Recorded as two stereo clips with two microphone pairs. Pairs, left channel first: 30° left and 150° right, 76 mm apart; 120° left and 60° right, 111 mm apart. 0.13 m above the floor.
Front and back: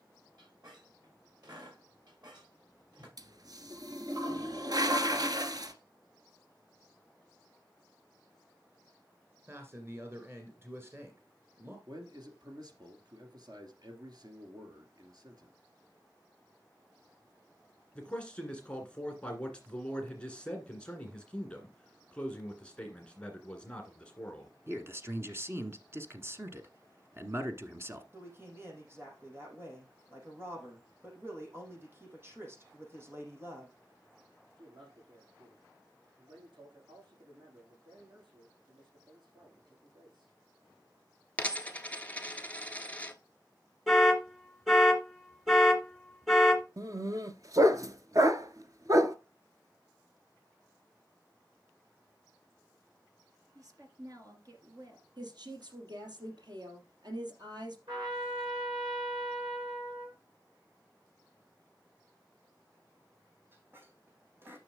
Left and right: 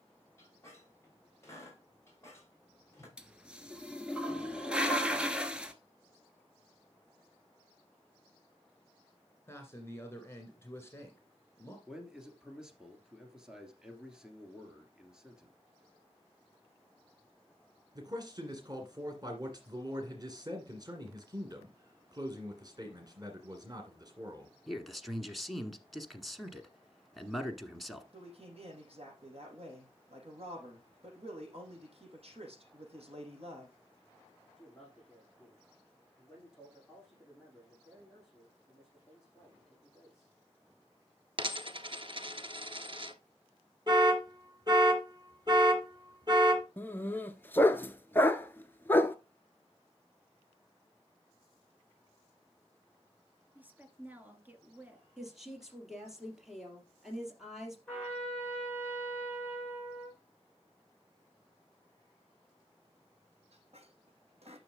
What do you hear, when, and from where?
0.4 s a squeak: 175° right, 6.5 m
3.2 s a toilet flushing: 145° right, 1.2 m
9.5 s a man speaking: 175° left, 1.8 m
11.9 s a man speaking: 145° right, 2 m
17.9 s a man speaking: 35° right, 1.9 m
24.7 s a man speaking: 155° right, 1.2 m
28.1 s a man speaking: 90° right, 4.5 m
34.6 s a man speaking: 155° right, 7.5 m
41.4 s a dropped coin: 35° right, 1.1 m
43.9 s an alarm: 55° right, 2 m
46.8 s a dog barking: 175° right, 0.8 m
53.5 s a woman speaking: 135° right, 2 m
55.2 s a woman speaking: 150° right, 3.5 m
57.9 s a trumpet: 165° right, 6 m
63.5 s a squeak: 85° right, 1.6 m